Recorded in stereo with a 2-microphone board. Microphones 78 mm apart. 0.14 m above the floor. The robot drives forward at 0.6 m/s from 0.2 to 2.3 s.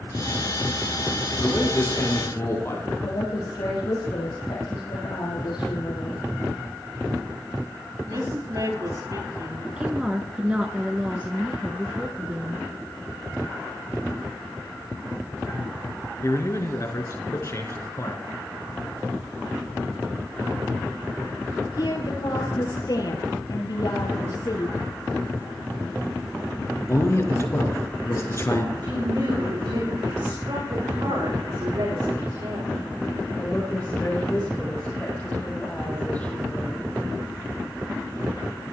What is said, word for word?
The way this thing is more white. I like this strange whispers passing from the eye this humility. Missus May was speaking. King Mark could not any longer meet her with hope again. He renewed his efforts to put change to the coin. Here the cross must stand, and the eye will see. Only at the twelfth was the triumph. He knew it struck it hard as he read his understanding. The look of strange whispers kept his eyes as she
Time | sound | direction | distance
1.4 | a man speaking | 30° left (ahead or behind) | 4 m
3.0 | a woman speaking | 65° left (ahead or behind) | 4.5 m
8.1 | a woman speaking | 55° right (ahead or behind) | 3 m
9.8 | a woman speaking | 15° right (ahead or behind) | 1.5 m
16.2 | a man speaking | 45° left (ahead or behind) | 2 m
21.8 | a woman speaking | 60° left (ahead or behind) | 3.5 m
26.9 | a man speaking | 40° left (ahead or behind) | 2.5 m
28.8 | a woman speaking | 80° right | 9 m
33.4 | a woman speaking | 20° left (ahead or behind) | 5 m